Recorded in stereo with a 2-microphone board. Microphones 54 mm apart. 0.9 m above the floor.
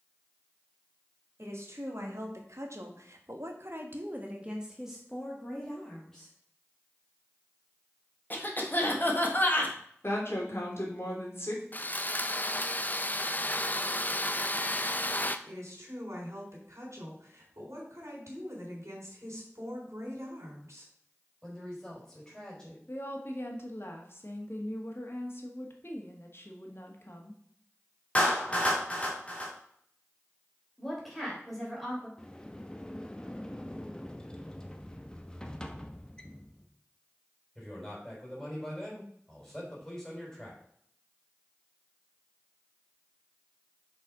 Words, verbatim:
It is true I held the cudgel, but what could I do with it against his four great arms? Sancho counted more than six. It is true I held the cudgel, but what could I do with it against his four great arms? When the results were tragic, they all began to laugh, saying they knew what her answer would be and that she would not come. What cat was ever awkward? If you're not back with the money by then, I'll set the police on your track.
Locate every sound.
1.4 s a woman speaking: 60° right (ahead or behind), 2 m; by 6.3 s 10° left (ahead or behind), 2.5 m
8.3 s a cough: 40° left (ahead or behind), 1.7 m
10.0 s a woman speaking: 55° left (ahead or behind), 3 m
11.7 s sawing: 35° left (ahead or behind), 0.5 m
15.5 s a woman speaking: 70° right (ahead or behind), 3.5 m
21.4 s a woman speaking: 10° left (ahead or behind), 4.5 m
22.9 s a woman speaking: 55° left (ahead or behind), 1.5 m
28.1 s a clap: 25° left (ahead or behind), 2.5 m
30.8 s a woman speaking: centre (ahead or behind), 3.5 m
32.2 s a sliding door: 15° left (ahead or behind), 0.7 m
37.5 s a man speaking: 10° left (ahead or behind), 4.5 m